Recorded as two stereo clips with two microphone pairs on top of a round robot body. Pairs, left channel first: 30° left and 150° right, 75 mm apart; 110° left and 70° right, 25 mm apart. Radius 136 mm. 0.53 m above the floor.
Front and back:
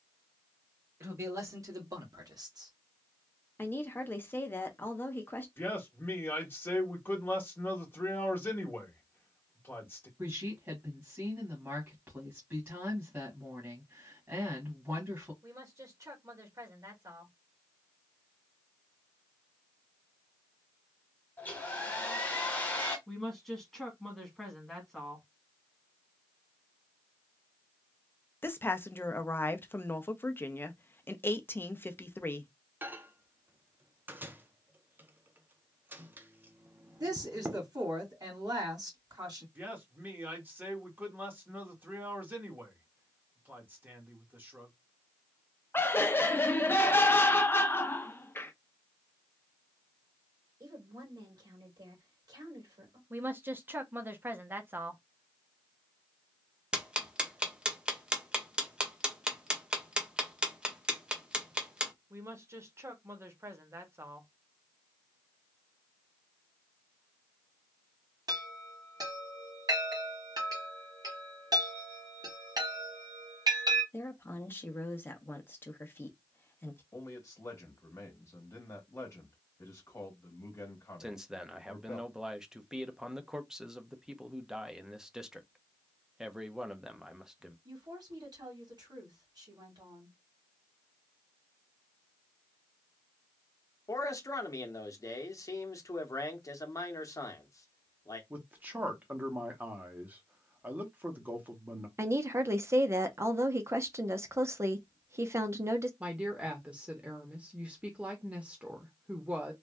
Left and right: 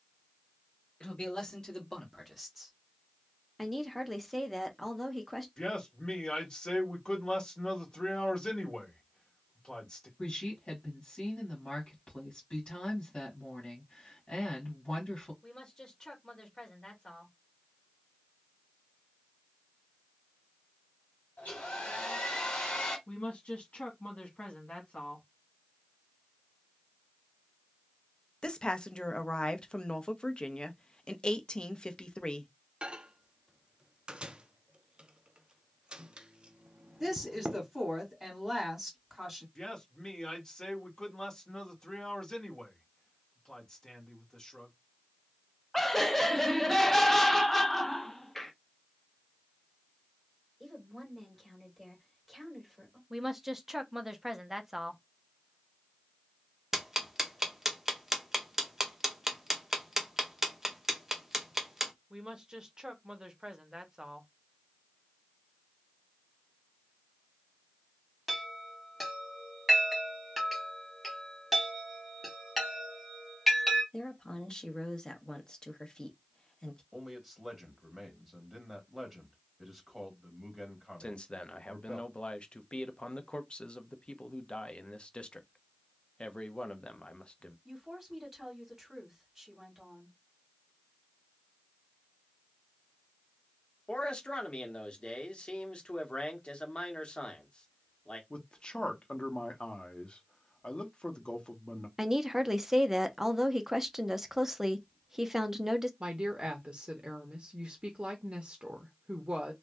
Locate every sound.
1.0 s a man speaking: 160° left, 1.7 m; by 2.7 s 145° right, 1.5 m
3.6 s a woman speaking: 5° left, 0.9 m
5.6 s a man speaking: 55° left, 1.5 m
10.2 s a woman speaking: 155° left, 1.7 m
15.4 s a woman speaking: straight behind, 2 m
21.4 s a hair dryer: 95° left, 0.8 m
23.1 s a woman speaking: 120° left, 1.5 m
28.4 s a woman speaking: 70° left, 0.7 m
32.8 s a microwave: 95° right, 0.6 m
37.0 s a woman speaking: 150° right, 2.5 m
39.5 s a man speaking: 165° left, 1.6 m
45.7 s laughter: 20° left, 0.8 m
50.6 s a woman speaking: 155° right, 2 m
53.1 s a woman speaking: 125° right, 0.7 m
56.7 s ticking: 95° right, 0.9 m
62.1 s a woman speaking: 115° right, 1.0 m
68.3 s a chime: 155° right, 1.5 m
73.9 s a woman speaking: 60° left, 0.9 m
76.9 s a man speaking: 10° left, 1.3 m
81.0 s a man speaking: 135° left, 0.7 m
87.7 s a woman speaking: 145° right, 2.0 m
93.9 s a man speaking: 65° left, 1.0 m
98.3 s a man speaking: 155° left, 1.0 m
102.0 s a woman speaking: 130° right, 0.7 m
106.0 s a woman speaking: 85° right, 0.9 m